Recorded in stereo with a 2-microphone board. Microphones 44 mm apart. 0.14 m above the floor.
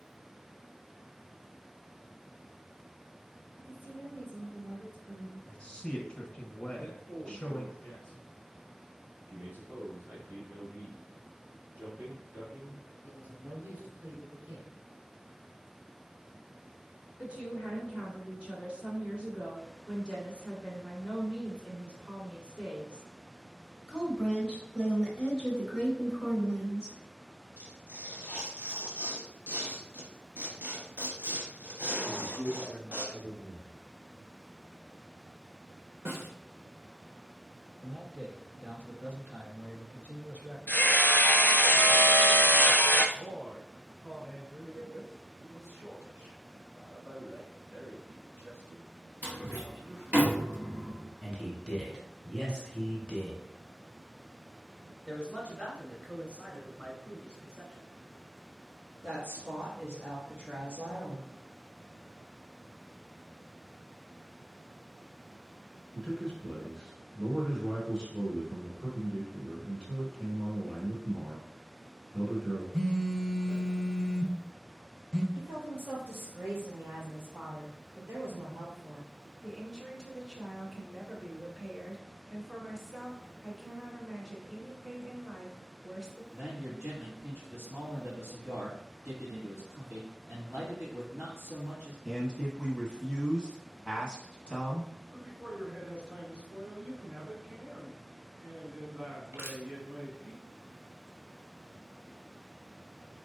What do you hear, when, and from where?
3.6 s a woman speaking: 45° right (ahead or behind), 3 m
5.5 s a man speaking: 20° left (ahead or behind), 1.1 m
6.8 s a man speaking: 5° left (ahead or behind), 1.5 m
9.3 s a man speaking: 45° right (ahead or behind), 1.8 m
13.0 s a man speaking: 35° right (ahead or behind), 1.3 m
17.2 s a woman speaking: 25° right (ahead or behind), 1.8 m
23.9 s a woman speaking: 15° left (ahead or behind), 1.6 m
27.6 s tearing paper: 35° right (ahead or behind), 1.8 m
32.0 s a man speaking: 25° right (ahead or behind), 2.5 m
36.0 s a snare drum: 60° right (ahead or behind), 2.5 m
37.8 s a man speaking: 30° right (ahead or behind), 1.3 m
40.7 s hammering: 45° left (ahead or behind), 0.6 m
43.1 s a man speaking: 5° right (ahead or behind), 1.7 m
44.6 s a man speaking: 50° right (ahead or behind), 3 m
49.2 s a door slam: 45° right (ahead or behind), 2 m
51.2 s a man speaking: 15° left (ahead or behind), 1.8 m
55.1 s a man speaking: 20° left (ahead or behind), 1.7 m
59.0 s a woman speaking: 45° right (ahead or behind), 2 m
65.9 s a man speaking: 5° left (ahead or behind), 1.3 m
72.7 s a phone buzzing: 15° left (ahead or behind), 0.5 m
75.3 s a woman speaking: 55° right (ahead or behind), 2.5 m
79.4 s a woman speaking: 5° right (ahead or behind), 1.4 m
86.3 s a man speaking: 45° right (ahead or behind), 2.5 m
92.0 s a man speaking: 15° left (ahead or behind), 1.2 m
95.1 s a man speaking: 25° right (ahead or behind), 1.8 m
99.3 s crushing: 65° right (ahead or behind), 1.1 m